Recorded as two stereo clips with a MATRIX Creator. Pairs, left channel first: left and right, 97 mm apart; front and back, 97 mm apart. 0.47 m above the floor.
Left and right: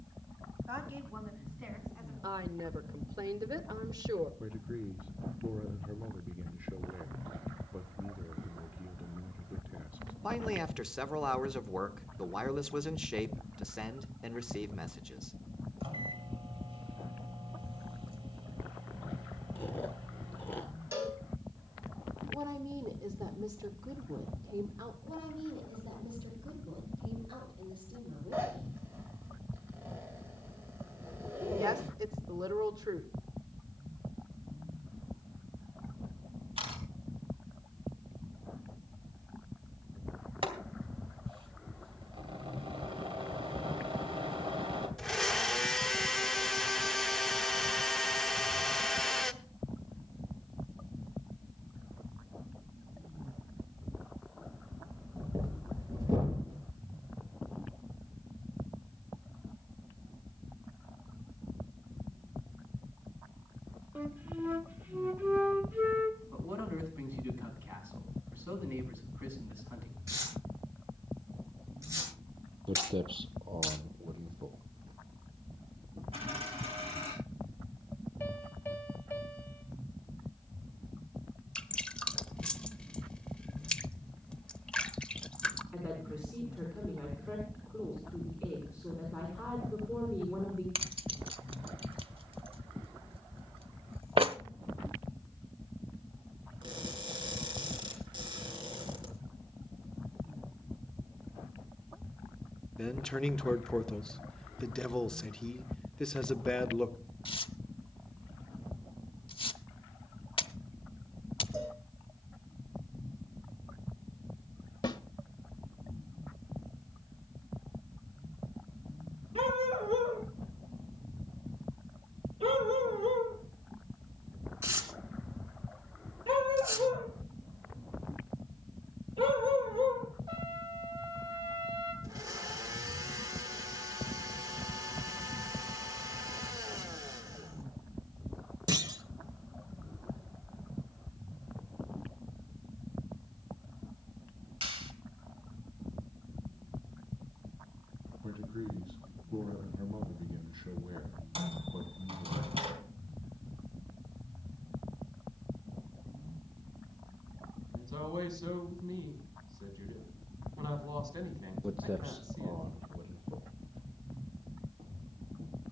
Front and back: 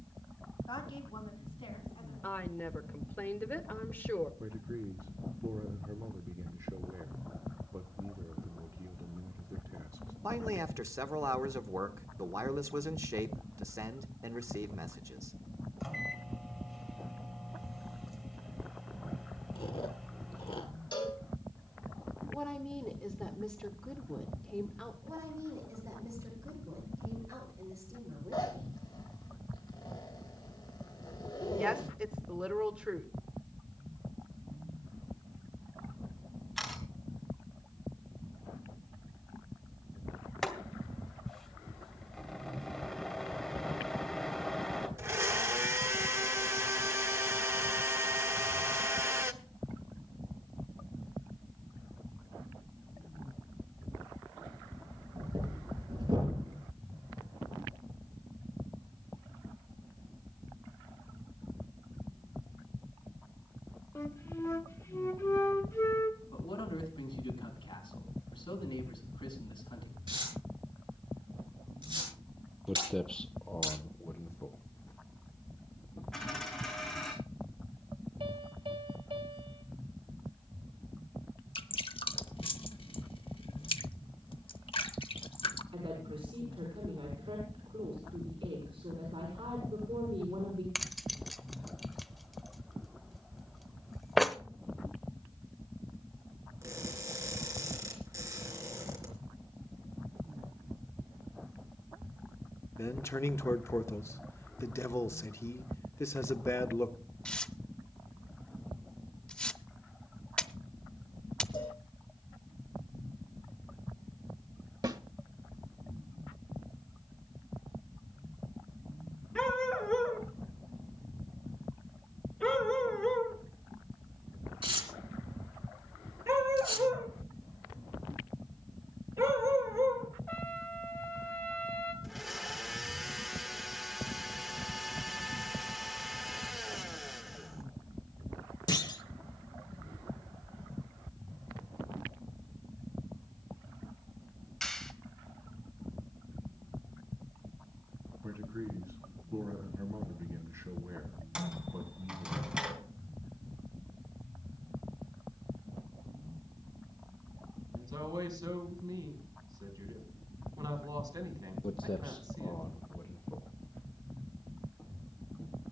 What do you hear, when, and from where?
0.7 s a woman speaking: 30° right, 3.5 m; by 2.1 s 5° right, 5 m
2.2 s a woman speaking: 65° right, 1.0 m
4.4 s a man speaking: 150° right, 0.9 m
10.2 s a man speaking: 170° right, 0.8 m
15.8 s a microwave: 95° right, 2.0 m
19.6 s chewing: 20° left, 1.6 m
20.9 s a cowbell: 30° right, 4 m
22.3 s a woman speaking: 75° right, 1.0 m
25.0 s a woman speaking: 125° right, 8.5 m
28.3 s a zipper: 30° right, 2.5 m
31.6 s a woman speaking: 105° right, 1.1 m
36.6 s a camera shutter: 90° right, 4 m
40.4 s boiling: 85° right, 2 m
45.0 s a blender: 170° left, 0.8 m
54.6 s breathing: 145° right, 7 m
64.0 s a flute: 35° right, 1.4 m
66.3 s a man speaking: 25° right, 5 m
70.1 s tearing paper: 150° right, 8 m
72.7 s footsteps: 95° right, 0.7 m; by 76.0 s 50° right, 2 m
76.1 s a dropped coin: 85° right, 6.5 m
78.2 s a piano: 165° left, 2.5 m
81.5 s dripping: 10° left, 0.8 m
85.7 s a woman speaking: 170° right, 5.5 m
90.8 s keys jangling: 90° right, 0.9 m
96.6 s crushing: 125° right, 4 m
102.8 s a man speaking: 15° left, 0.8 m
107.2 s tearing paper: 80° left, 0.7 m
111.5 s a cowbell: 30° right, 7 m
114.8 s a snare drum: 135° left, 0.7 m
119.3 s a dog barking: 80° right, 2 m
124.6 s tearing paper: 155° right, 2.5 m
126.3 s a dog barking: 120° right, 3.5 m
130.3 s a trumpet: 65° right, 2.5 m
132.0 s a blender: 95° right, 1.6 m
138.7 s a clunk: 45° right, 0.7 m
144.6 s a clap: 85° right, 1.6 m
148.2 s a man speaking: 120° right, 3 m
151.3 s a microwave: 100° right, 3.5 m
157.7 s a woman speaking: 135° right, 3.5 m
161.6 s footsteps: 5° right, 1.2 m; by 165.6 s 75° right, 6 m